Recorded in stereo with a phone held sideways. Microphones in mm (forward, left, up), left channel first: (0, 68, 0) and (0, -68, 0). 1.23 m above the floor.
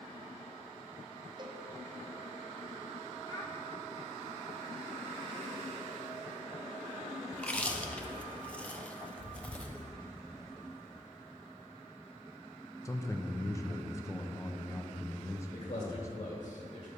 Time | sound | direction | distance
1.4 | a cowbell | 35° right (ahead or behind) | 0.9 m
3.3 | a child speaking | 35° left (ahead or behind) | 1.8 m
7.3 | chewing | 10° left (ahead or behind) | 0.6 m
12.8 | a man speaking | 25° left (ahead or behind) | 0.7 m
15.5 | a man speaking | 60° left (ahead or behind) | 2 m